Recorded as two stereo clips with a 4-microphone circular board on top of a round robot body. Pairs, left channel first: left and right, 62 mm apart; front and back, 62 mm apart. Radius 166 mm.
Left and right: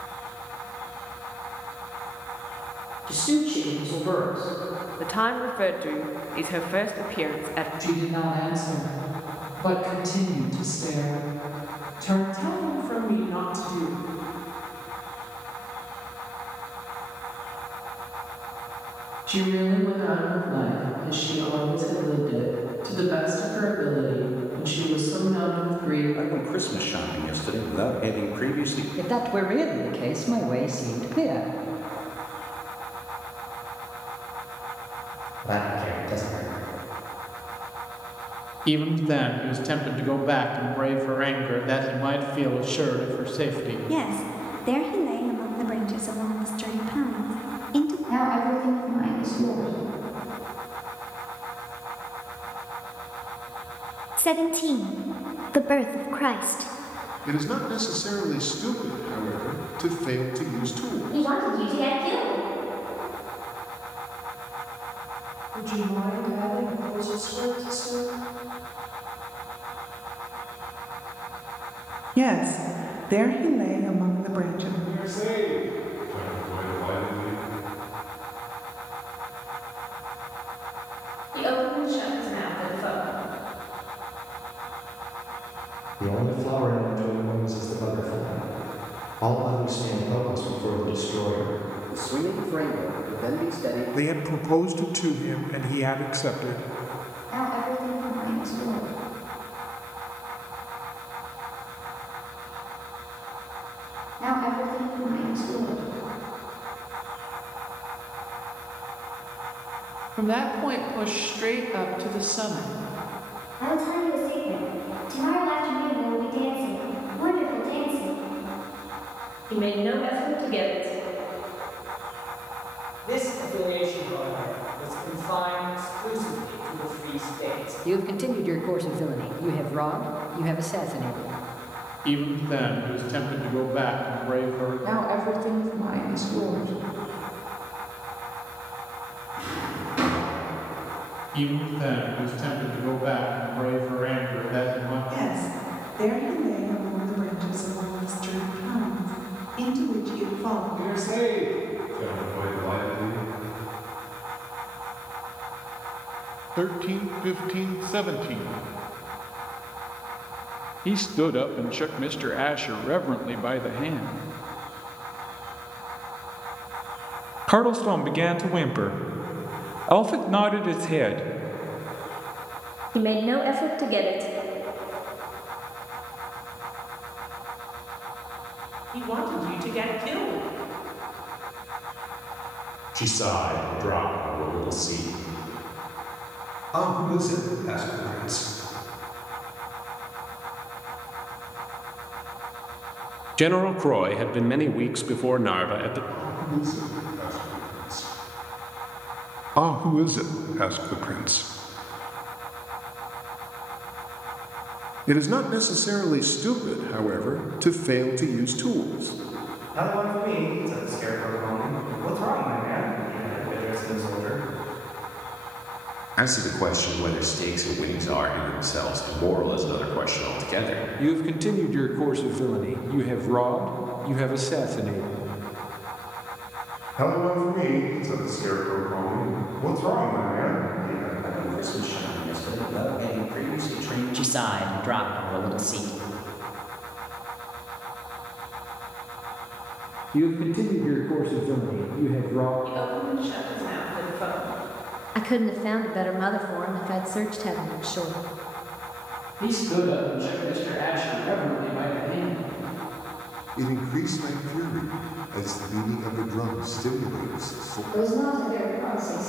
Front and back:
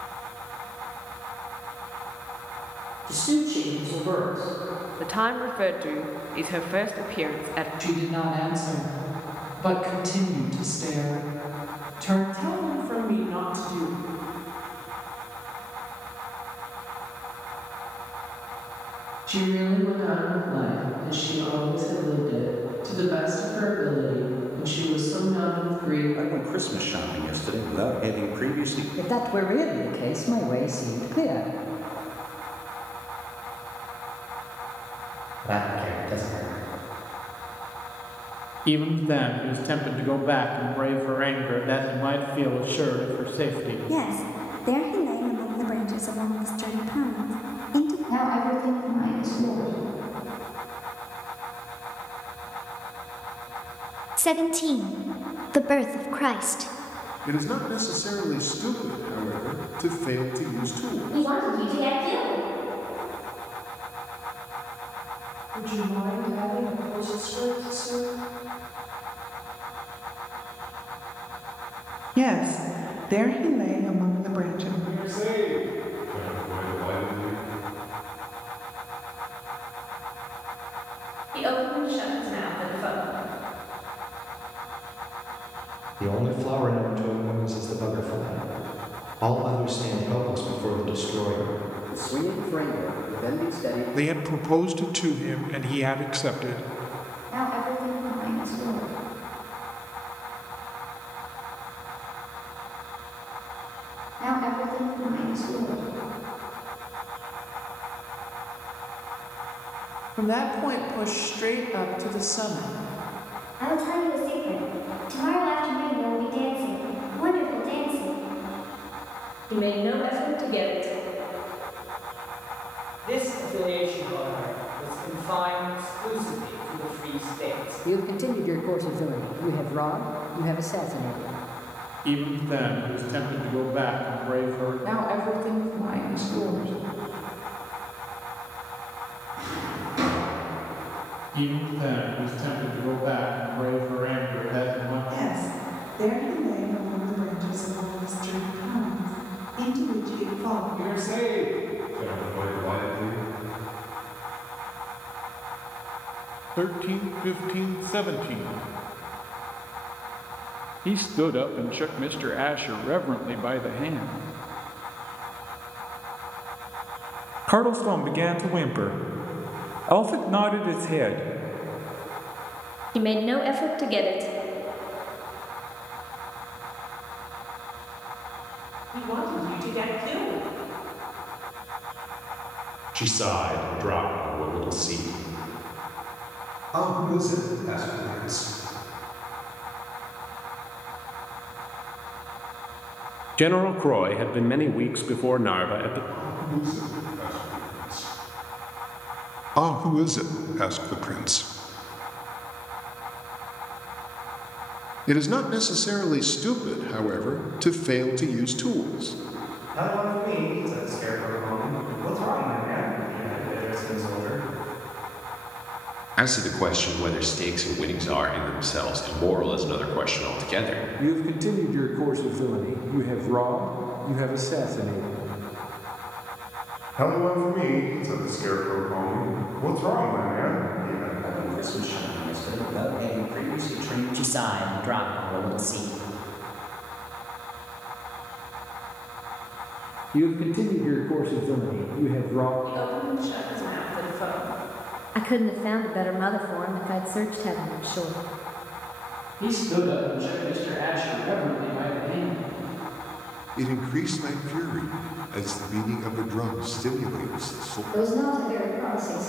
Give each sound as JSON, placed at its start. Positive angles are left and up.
{"t": 3.1, "sound": "a man speaking", "azimuth_deg": 160, "distance_m": 1.5}
{"t": 5.0, "sound": "a woman speaking", "azimuth_deg": 130, "distance_m": 0.9}
{"t": 7.8, "sound": "a woman speaking", "azimuth_deg": 95, "distance_m": 3.5}
{"t": 12.3, "sound": "a woman speaking", "azimuth_deg": 130, "distance_m": 2.0}
{"t": 19.3, "sound": "a woman speaking", "azimuth_deg": -145, "distance_m": 4.0}
{"t": 26.1, "sound": "a man speaking", "azimuth_deg": 135, "distance_m": 1.4}
{"t": 29.0, "sound": "a man speaking", "azimuth_deg": -15, "distance_m": 0.9}
{"t": 35.4, "sound": "a man speaking", "azimuth_deg": 120, "distance_m": 3.5}
{"t": 38.7, "sound": "a man speaking", "azimuth_deg": 20, "distance_m": 1.2}
{"t": 43.9, "sound": "a woman speaking", "azimuth_deg": 15, "distance_m": 1.2}
{"t": 48.1, "sound": "a woman speaking", "azimuth_deg": 15, "distance_m": 4.0}
{"t": 54.2, "sound": "a woman speaking", "azimuth_deg": 80, "distance_m": 0.8}
{"t": 57.2, "sound": "a man speaking", "azimuth_deg": 25, "distance_m": 1.4}
{"t": 61.1, "sound": "a woman speaking", "azimuth_deg": 170, "distance_m": 3.0}
{"t": 65.5, "sound": "a woman speaking", "azimuth_deg": -130, "distance_m": 3.5}
{"t": 72.2, "sound": "a woman speaking", "azimuth_deg": -125, "distance_m": 1.3}
{"t": 74.8, "sound": "a man speaking", "azimuth_deg": 115, "distance_m": 2.5}
{"t": 81.3, "sound": "a woman speaking", "azimuth_deg": 110, "distance_m": 4.0}
{"t": 86.0, "sound": "a man speaking", "azimuth_deg": 95, "distance_m": 2.0}
{"t": 91.9, "sound": "a man speaking", "azimuth_deg": -40, "distance_m": 1.3}
{"t": 94.0, "sound": "a man speaking", "azimuth_deg": 95, "distance_m": 0.9}
{"t": 97.3, "sound": "a woman speaking", "azimuth_deg": 125, "distance_m": 2.5}
{"t": 104.2, "sound": "a woman speaking", "azimuth_deg": -150, "distance_m": 2.5}
{"t": 110.2, "sound": "a woman speaking", "azimuth_deg": -25, "distance_m": 1.2}
{"t": 113.6, "sound": "a woman speaking", "azimuth_deg": 75, "distance_m": 4.0}
{"t": 119.5, "sound": "a woman speaking", "azimuth_deg": 30, "distance_m": 2.5}
{"t": 123.0, "sound": "a man speaking", "azimuth_deg": 115, "distance_m": 3.0}
{"t": 127.8, "sound": "a man speaking", "azimuth_deg": 0, "distance_m": 1.1}
{"t": 132.1, "sound": "a man speaking", "azimuth_deg": 145, "distance_m": 1.7}
{"t": 134.8, "sound": "a woman speaking", "azimuth_deg": -125, "distance_m": 1.8}
{"t": 139.4, "sound": "a drawer", "azimuth_deg": -155, "distance_m": 4.0}
{"t": 141.3, "sound": "a man speaking", "azimuth_deg": 170, "distance_m": 4.0}
{"t": 145.1, "sound": "a woman speaking", "azimuth_deg": 170, "distance_m": 3.0}
{"t": 150.7, "sound": "a man speaking", "azimuth_deg": -125, "distance_m": 4.0}
{"t": 156.6, "sound": "a man speaking", "azimuth_deg": -40, "distance_m": 1.0}
{"t": 160.8, "sound": "a man speaking", "azimuth_deg": 150, "distance_m": 0.7}
{"t": 167.5, "sound": "a man speaking", "azimuth_deg": -160, "distance_m": 0.8}
{"t": 172.9, "sound": "a woman speaking", "azimuth_deg": -95, "distance_m": 1.0}
{"t": 178.9, "sound": "a woman speaking", "azimuth_deg": -170, "distance_m": 2.5}
{"t": 182.9, "sound": "a man speaking", "azimuth_deg": 105, "distance_m": 2.0}
{"t": 186.7, "sound": "a man speaking", "azimuth_deg": 175, "distance_m": 3.5}
{"t": 193.4, "sound": "a man speaking", "azimuth_deg": 5, "distance_m": 0.7}
{"t": 196.1, "sound": "a man speaking", "azimuth_deg": -120, "distance_m": 3.0}
{"t": 199.6, "sound": "a man speaking", "azimuth_deg": -105, "distance_m": 0.8}
{"t": 205.1, "sound": "a man speaking", "azimuth_deg": -75, "distance_m": 0.9}
{"t": 209.8, "sound": "a man speaking", "azimuth_deg": -145, "distance_m": 3.5}
{"t": 216.2, "sound": "a man speaking", "azimuth_deg": 75, "distance_m": 1.3}
{"t": 221.0, "sound": "a man speaking", "azimuth_deg": 180, "distance_m": 1.2}
{"t": 227.0, "sound": "a man speaking", "azimuth_deg": 55, "distance_m": 2.5}
{"t": 231.2, "sound": "a man speaking", "azimuth_deg": 135, "distance_m": 2.5}
{"t": 234.1, "sound": "a man speaking", "azimuth_deg": -155, "distance_m": 1.5}
{"t": 240.1, "sound": "a man speaking", "azimuth_deg": 45, "distance_m": 1.1}
{"t": 242.6, "sound": "a woman speaking", "azimuth_deg": 25, "distance_m": 2.5}
{"t": 245.2, "sound": "a woman speaking", "azimuth_deg": 25, "distance_m": 0.8}
{"t": 249.4, "sound": "a man speaking", "azimuth_deg": 135, "distance_m": 4.0}
{"t": 253.6, "sound": "a man speaking", "azimuth_deg": 85, "distance_m": 1.2}
{"t": 257.9, "sound": "a woman speaking", "azimuth_deg": 90, "distance_m": 2.5}